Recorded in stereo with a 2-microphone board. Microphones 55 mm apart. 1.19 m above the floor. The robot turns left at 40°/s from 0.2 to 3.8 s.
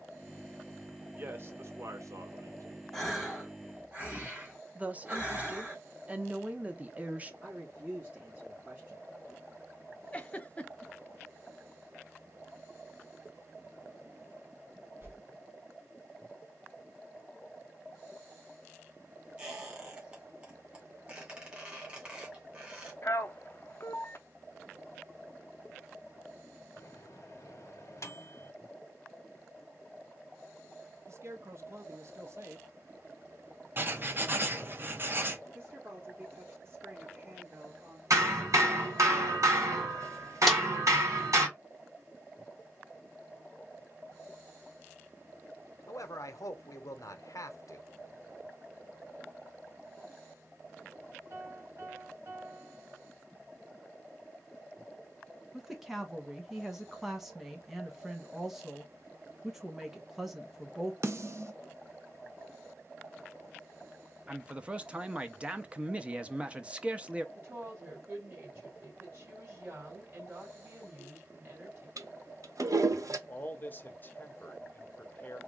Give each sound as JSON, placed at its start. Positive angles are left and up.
{"t": 1.1, "sound": "a man speaking", "azimuth_deg": -35, "distance_m": 1.1}
{"t": 2.9, "sound": "a gasp", "azimuth_deg": 0, "distance_m": 2.0}
{"t": 4.8, "sound": "a woman speaking", "side_deg": -25, "distance_m": 0.7}
{"t": 7.4, "sound": "a man speaking", "side_deg": -30, "distance_m": 2.0}
{"t": 10.1, "sound": "a giggle", "side_deg": 25, "distance_m": 0.5}
{"t": 15.0, "sound": "a whoosh", "side_deg": -45, "distance_m": 1.2}
{"t": 19.4, "sound": "a squeak", "side_deg": -20, "distance_m": 1.8}
{"t": 23.0, "sound": "a man speaking", "side_deg": 50, "distance_m": 0.5}
{"t": 26.8, "sound": "a microwave", "side_deg": 65, "distance_m": 0.7}
{"t": 31.1, "sound": "a man speaking", "side_deg": -55, "distance_m": 0.8}
{"t": 33.8, "sound": "writing", "side_deg": -40, "distance_m": 0.8}
{"t": 35.5, "sound": "a woman speaking", "side_deg": -40, "distance_m": 1.1}
{"t": 38.1, "sound": "hammering", "side_deg": -70, "distance_m": 2.0}
{"t": 40.5, "sound": "a snare drum", "side_deg": 5, "distance_m": 0.6}
{"t": 45.9, "sound": "a man speaking", "side_deg": 75, "distance_m": 0.7}
{"t": 51.3, "sound": "a piano", "side_deg": -45, "distance_m": 1.3}
{"t": 55.5, "sound": "a woman speaking", "side_deg": -5, "distance_m": 1.2}
{"t": 61.0, "sound": "a snare drum", "side_deg": -55, "distance_m": 0.6}
{"t": 64.3, "sound": "a man speaking", "side_deg": -20, "distance_m": 0.6}
{"t": 67.3, "sound": "a woman speaking", "side_deg": -45, "distance_m": 2.5}
{"t": 72.0, "sound": "a toilet flushing", "side_deg": -90, "distance_m": 0.5}
{"t": 73.3, "sound": "a man speaking", "side_deg": 35, "distance_m": 0.7}